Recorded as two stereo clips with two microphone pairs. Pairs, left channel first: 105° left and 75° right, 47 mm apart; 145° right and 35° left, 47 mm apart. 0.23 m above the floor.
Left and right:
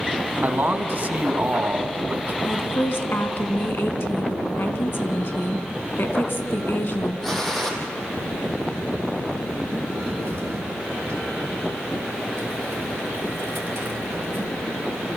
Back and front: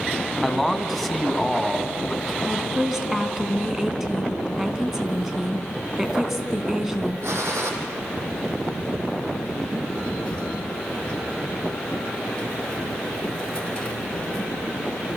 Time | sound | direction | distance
0.4 | a man speaking | 60° right | 2.0 m
2.4 | a woman speaking | 115° left | 2 m
7.2 | a gunshot | 20° left | 4 m
9.9 | a cupboard door | 85° right | 3 m